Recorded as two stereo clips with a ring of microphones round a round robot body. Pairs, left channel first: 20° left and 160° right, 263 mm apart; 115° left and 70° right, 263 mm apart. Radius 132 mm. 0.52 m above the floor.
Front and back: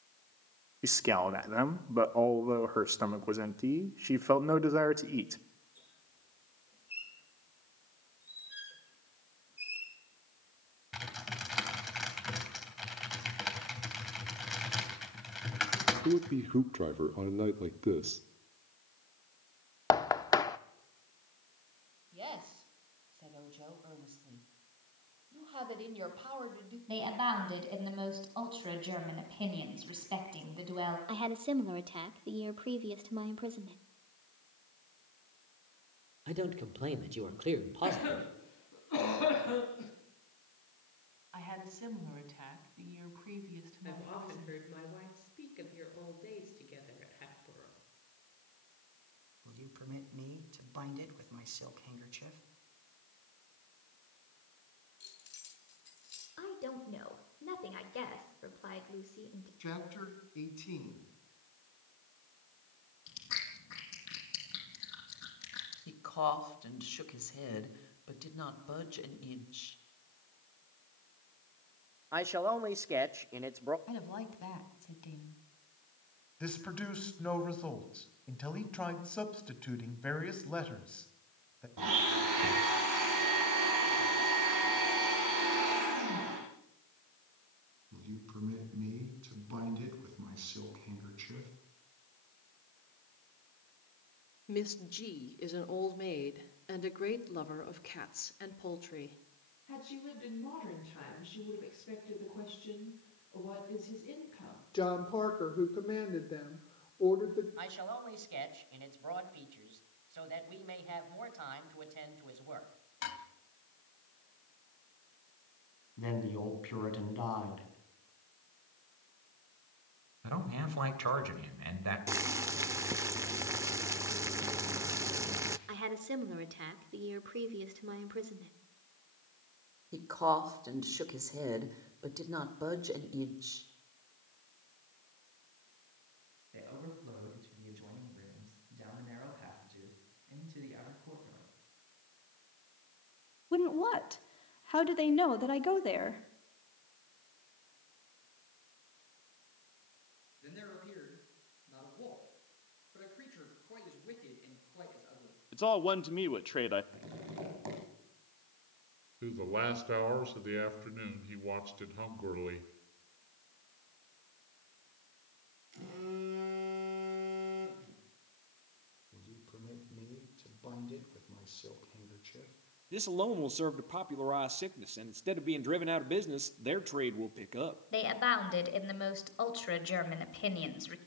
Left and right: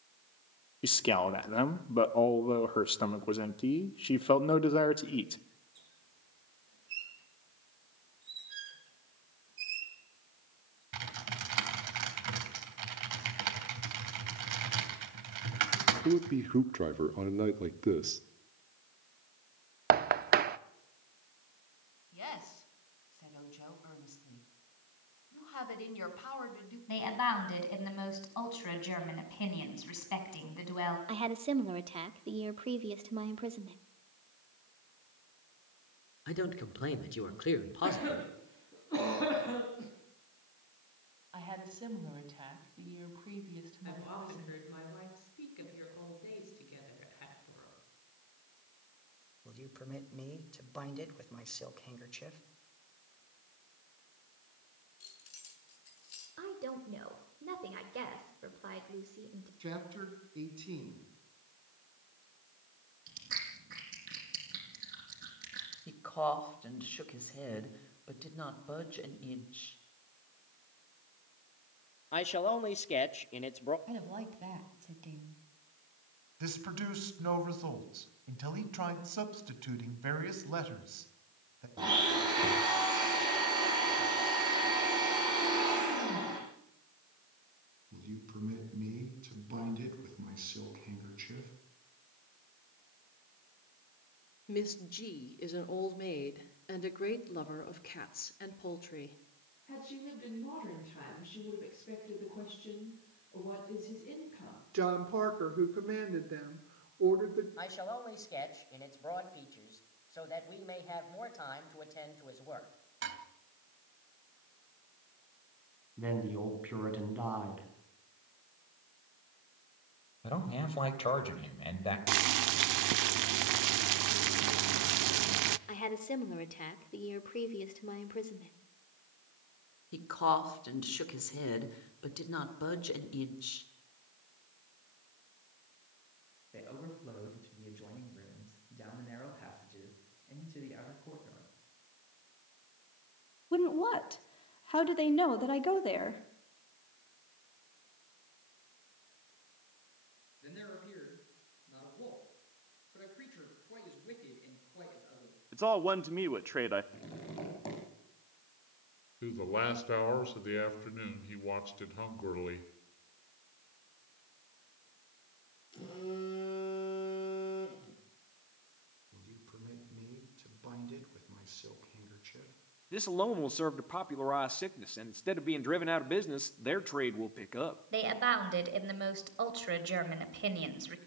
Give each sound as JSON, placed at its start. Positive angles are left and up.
{"t": 0.8, "sound": "a man speaking", "azimuth_deg": 140, "distance_m": 0.7}
{"t": 5.8, "sound": "a squeak", "azimuth_deg": -75, "distance_m": 2.5}
{"t": 10.9, "sound": "typing on a keyboard", "azimuth_deg": -70, "distance_m": 3.0}
{"t": 16.1, "sound": "a man speaking", "azimuth_deg": -110, "distance_m": 0.9}
{"t": 19.9, "sound": "knocking", "azimuth_deg": -45, "distance_m": 0.5}
{"t": 22.1, "sound": "a woman speaking", "azimuth_deg": 130, "distance_m": 3.0}
{"t": 26.9, "sound": "a woman speaking", "azimuth_deg": 130, "distance_m": 5.0}
{"t": 31.1, "sound": "a woman speaking", "azimuth_deg": -110, "distance_m": 1.0}
{"t": 36.3, "sound": "a man speaking", "azimuth_deg": 140, "distance_m": 1.8}
{"t": 37.8, "sound": "a cough", "azimuth_deg": 35, "distance_m": 5.0}
{"t": 41.3, "sound": "a woman speaking", "azimuth_deg": -140, "distance_m": 3.0}
{"t": 43.8, "sound": "a woman speaking", "azimuth_deg": 85, "distance_m": 7.5}
{"t": 49.5, "sound": "a man speaking", "azimuth_deg": -160, "distance_m": 2.0}
{"t": 55.0, "sound": "keys jangling", "azimuth_deg": 70, "distance_m": 5.0}
{"t": 56.4, "sound": "a woman speaking", "azimuth_deg": -20, "distance_m": 2.0}
{"t": 59.6, "sound": "a man speaking", "azimuth_deg": 5, "distance_m": 5.5}
{"t": 63.1, "sound": "chewing", "azimuth_deg": -10, "distance_m": 5.0}
{"t": 65.9, "sound": "a woman speaking", "azimuth_deg": 30, "distance_m": 2.5}
{"t": 72.1, "sound": "a man speaking", "azimuth_deg": 135, "distance_m": 0.7}
{"t": 73.9, "sound": "a woman speaking", "azimuth_deg": -5, "distance_m": 3.0}
{"t": 76.4, "sound": "a man speaking", "azimuth_deg": -65, "distance_m": 3.0}
{"t": 81.8, "sound": "a blender", "azimuth_deg": -140, "distance_m": 7.5}
{"t": 87.9, "sound": "a man speaking", "azimuth_deg": -125, "distance_m": 6.5}
{"t": 94.5, "sound": "a woman speaking", "azimuth_deg": 65, "distance_m": 1.6}
{"t": 99.7, "sound": "a woman speaking", "azimuth_deg": 50, "distance_m": 9.5}
{"t": 104.7, "sound": "a woman speaking", "azimuth_deg": -45, "distance_m": 1.7}
{"t": 107.6, "sound": "a man speaking", "azimuth_deg": -170, "distance_m": 2.5}
{"t": 113.0, "sound": "dishes clattering", "azimuth_deg": -20, "distance_m": 2.0}
{"t": 116.0, "sound": "a man speaking", "azimuth_deg": 15, "distance_m": 5.0}
{"t": 120.2, "sound": "a man speaking", "azimuth_deg": 180, "distance_m": 3.0}
{"t": 122.1, "sound": "boiling", "azimuth_deg": -80, "distance_m": 0.5}
{"t": 125.7, "sound": "a woman speaking", "azimuth_deg": 165, "distance_m": 1.5}
{"t": 129.9, "sound": "a woman speaking", "azimuth_deg": 125, "distance_m": 2.0}
{"t": 136.5, "sound": "a man speaking", "azimuth_deg": -165, "distance_m": 8.5}
{"t": 143.5, "sound": "a woman speaking", "azimuth_deg": 65, "distance_m": 1.1}
{"t": 150.4, "sound": "a man speaking", "azimuth_deg": 65, "distance_m": 10.0}
{"t": 155.5, "sound": "a man speaking", "azimuth_deg": -5, "distance_m": 0.6}
{"t": 156.9, "sound": "tapping", "azimuth_deg": -175, "distance_m": 9.5}
{"t": 159.2, "sound": "a man speaking", "azimuth_deg": 155, "distance_m": 1.8}
{"t": 165.7, "sound": "a phone buzzing", "azimuth_deg": -175, "distance_m": 4.0}
{"t": 169.1, "sound": "a man speaking", "azimuth_deg": -45, "distance_m": 2.5}
{"t": 172.9, "sound": "a man speaking", "azimuth_deg": -170, "distance_m": 0.7}
{"t": 177.9, "sound": "a woman speaking", "azimuth_deg": -20, "distance_m": 3.0}